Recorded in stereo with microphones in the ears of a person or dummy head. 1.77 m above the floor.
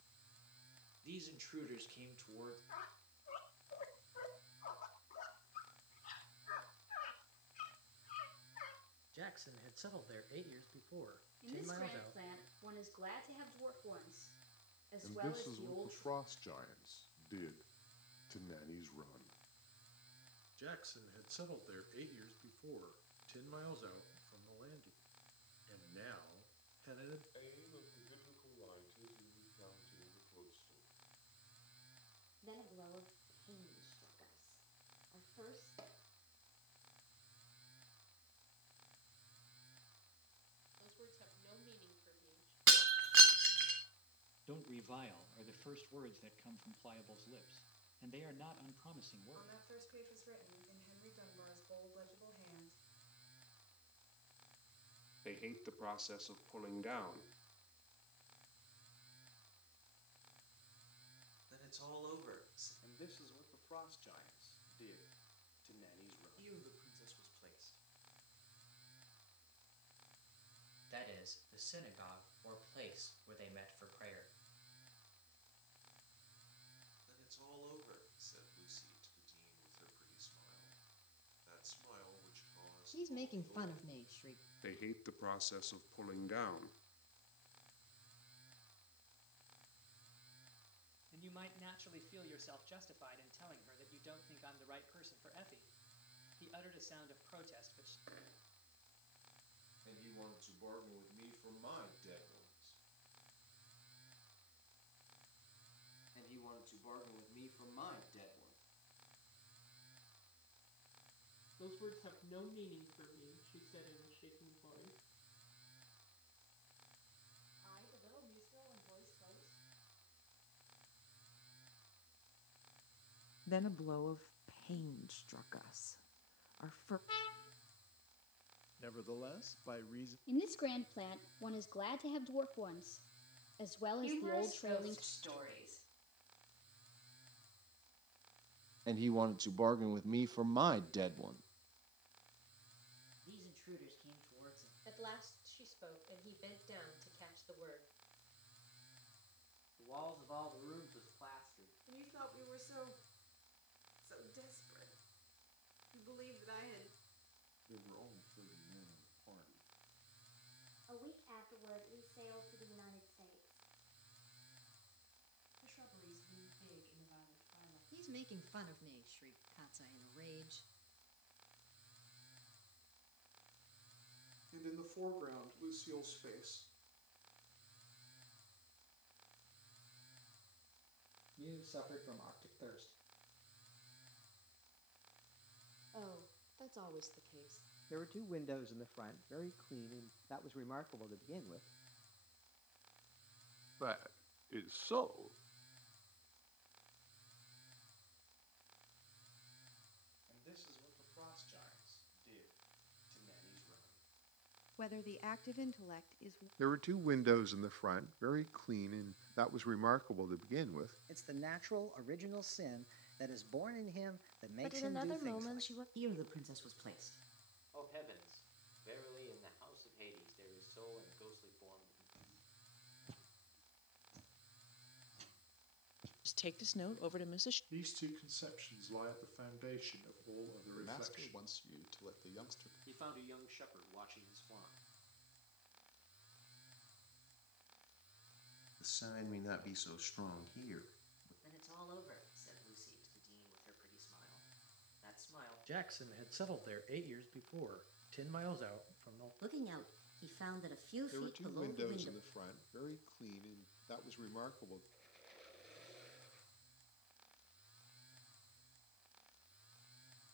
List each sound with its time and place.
1.0 s a man speaking: 55° right (ahead or behind), 5.5 m
2.7 s a squeak: 45° left (ahead or behind), 2.5 m
9.1 s a man speaking: 75° right (ahead or behind), 2 m
11.4 s a woman speaking: 45° right (ahead or behind), 6.5 m
15.0 s a man speaking: 20° left (ahead or behind), 0.9 m
20.6 s a man speaking: 80° right, 3 m
27.3 s a man speaking: 25° left (ahead or behind), 6 m
32.4 s a woman speaking: 20° right (ahead or behind), 4.5 m
35.8 s a pop: 20° right (ahead or behind), 4.5 m
40.8 s a woman speaking: 45° right (ahead or behind), 6 m
42.7 s breaking glass: 70° right (ahead or behind), 3 m
44.5 s a man speaking: 10° right (ahead or behind), 2.5 m
49.4 s a woman speaking: 75° right (ahead or behind), 8.5 m
55.2 s a man speaking: 5° right (ahead or behind), 3 m
61.5 s a man speaking: 75° right (ahead or behind), 6 m
62.8 s a man speaking: 30° left (ahead or behind), 3.5 m
66.4 s a man speaking: 85° right, 6 m
70.9 s a man speaking: 65° right (ahead or behind), 7.5 m
77.1 s a man speaking: 70° right (ahead or behind), 5.5 m
82.9 s a woman speaking: 25° left (ahead or behind), 1.5 m
84.6 s a man speaking: 75° left (ahead or behind), 1.4 m
91.1 s a man speaking: 15° right (ahead or behind), 3.5 m
98.1 s a dropped coin: 60° right (ahead or behind), 3 m
99.8 s a man speaking: 70° right (ahead or behind), 8.5 m
106.2 s a man speaking: 40° left (ahead or behind), 4.5 m
111.6 s a woman speaking: 30° left (ahead or behind), 6 m
117.6 s a woman speaking: 30° right (ahead or behind), 7 m
123.5 s a woman speaking: 85° left, 0.5 m
127.1 s a trumpet: 30° left (ahead or behind), 0.7 m
128.8 s a man speaking: 15° left (ahead or behind), 0.8 m
130.3 s a woman speaking: 30° left (ahead or behind), 1.0 m
134.0 s a woman speaking: 30° right (ahead or behind), 9.5 m
138.9 s a man speaking: 20° right (ahead or behind), 0.5 m
143.2 s a man speaking: 80° right, 5 m
144.8 s a woman speaking: 20° right (ahead or behind), 6 m
149.8 s a man speaking: 5° left (ahead or behind), 4.5 m
151.9 s a woman speaking: 70° right (ahead or behind), 5.5 m
157.7 s a man speaking: 55° right (ahead or behind), 3.5 m
160.9 s a woman speaking: 20° right (ahead or behind), 5 m
165.6 s a woman speaking: 70° right (ahead or behind), 9.5 m
167.9 s a woman speaking: 70° right (ahead or behind), 3 m
174.5 s a woman speaking: 50° right (ahead or behind), 4.5 m
181.4 s a man speaking: 30° right (ahead or behind), 3.5 m
185.9 s a woman speaking: 25° right (ahead or behind), 3 m
187.9 s a man speaking: 5° left (ahead or behind), 0.7 m
193.8 s a man speaking: 10° right (ahead or behind), 0.9 m
200.3 s a man speaking: 35° right (ahead or behind), 9.5 m
204.8 s a woman speaking: 40° left (ahead or behind), 0.9 m
206.6 s a man speaking: 70° right (ahead or behind), 0.6 m
211.1 s a man speaking: 55° right (ahead or behind), 0.9 m
214.6 s a woman speaking: 5° left (ahead or behind), 1.4 m
215.9 s a man speaking: 70° right (ahead or behind), 1.7 m
217.7 s a man speaking: 15° right (ahead or behind), 5.5 m
222.2 s a whoosh: 35° right (ahead or behind), 1.0 m
226.2 s a woman speaking: 40° left (ahead or behind), 0.6 m
227.7 s a man speaking: 85° right, 4 m
230.8 s a man speaking: 25° left (ahead or behind), 2.5 m
232.9 s a man speaking: 45° right (ahead or behind), 3.5 m
238.8 s a man speaking: 65° left (ahead or behind), 2.5 m
241.4 s a man speaking: 5° left (ahead or behind), 6 m
245.7 s a man speaking: 50° right (ahead or behind), 1.5 m
249.4 s a woman speaking: 80° right, 2.5 m
251.1 s a man speaking: 40° left (ahead or behind), 1.4 m
254.9 s a squeak: centre (ahead or behind), 6 m